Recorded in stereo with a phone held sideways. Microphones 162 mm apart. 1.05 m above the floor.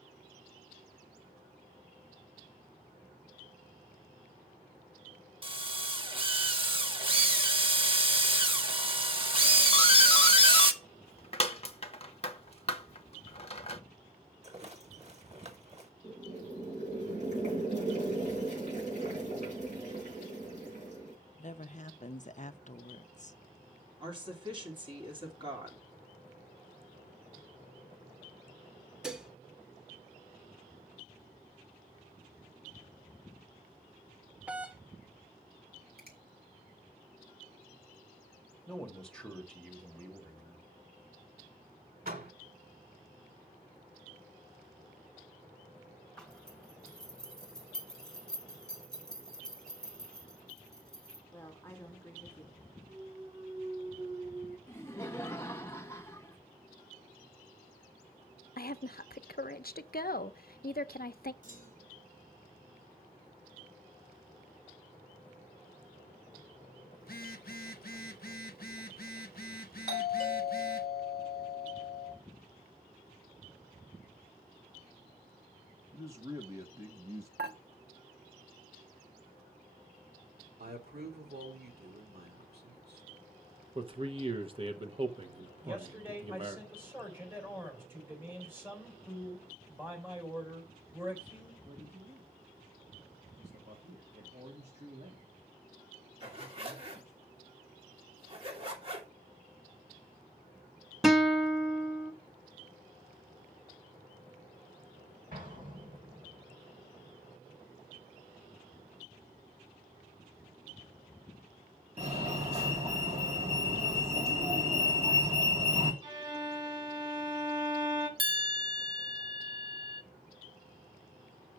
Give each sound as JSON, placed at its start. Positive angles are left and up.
{"t": 5.4, "sound": "a drill", "side_deg": -35, "distance_m": 0.8}
{"t": 9.7, "sound": "a doorbell", "side_deg": 40, "distance_m": 0.8}
{"t": 14.4, "sound": "a rattle", "side_deg": -40, "distance_m": 1.2}
{"t": 16.0, "sound": "boiling", "side_deg": -50, "distance_m": 4.5}
{"t": 21.4, "sound": "a woman speaking", "side_deg": 50, "distance_m": 0.5}
{"t": 24.0, "sound": "a woman speaking", "side_deg": -30, "distance_m": 2.5}
{"t": 29.0, "sound": "dishes clattering", "side_deg": -5, "distance_m": 1.0}
{"t": 34.5, "sound": "a doorbell", "side_deg": -10, "distance_m": 0.8}
{"t": 36.0, "sound": "a finger snap", "side_deg": -70, "distance_m": 4.0}
{"t": 38.7, "sound": "a man speaking", "side_deg": 5, "distance_m": 1.7}
{"t": 42.0, "sound": "a door slam", "side_deg": -65, "distance_m": 2.0}
{"t": 46.2, "sound": "a zipper", "side_deg": 5, "distance_m": 2.5}
{"t": 51.3, "sound": "a woman speaking", "side_deg": 15, "distance_m": 1.7}
{"t": 52.9, "sound": "a clunk", "side_deg": -25, "distance_m": 0.7}
{"t": 54.7, "sound": "laughter", "side_deg": 15, "distance_m": 1.8}
{"t": 58.6, "sound": "a woman speaking", "side_deg": 70, "distance_m": 0.6}
{"t": 61.4, "sound": "a clunk", "side_deg": -55, "distance_m": 2.5}
{"t": 67.0, "sound": "a phone buzzing", "side_deg": 65, "distance_m": 0.7}
{"t": 69.9, "sound": "a doorbell", "side_deg": -45, "distance_m": 6.0}
{"t": 75.9, "sound": "a man speaking", "side_deg": -35, "distance_m": 1.0}
{"t": 77.4, "sound": "dishes clattering", "side_deg": -80, "distance_m": 1.2}
{"t": 80.6, "sound": "a man speaking", "side_deg": -80, "distance_m": 2.5}
{"t": 83.8, "sound": "a man speaking", "side_deg": -35, "distance_m": 1.1}
{"t": 85.6, "sound": "a man speaking", "side_deg": -15, "distance_m": 3.5}
{"t": 91.6, "sound": "a man speaking", "side_deg": -40, "distance_m": 2.5}
{"t": 96.2, "sound": "a zipper", "side_deg": -35, "distance_m": 2.5}
{"t": 101.0, "sound": "a guitar", "side_deg": 0, "distance_m": 0.8}
{"t": 105.3, "sound": "an explosion", "side_deg": -55, "distance_m": 3.5}
{"t": 112.0, "sound": "a fire alarm", "side_deg": -40, "distance_m": 1.9}
{"t": 116.0, "sound": "a violin", "side_deg": -25, "distance_m": 2.5}
{"t": 118.2, "sound": "a bell", "side_deg": -30, "distance_m": 0.8}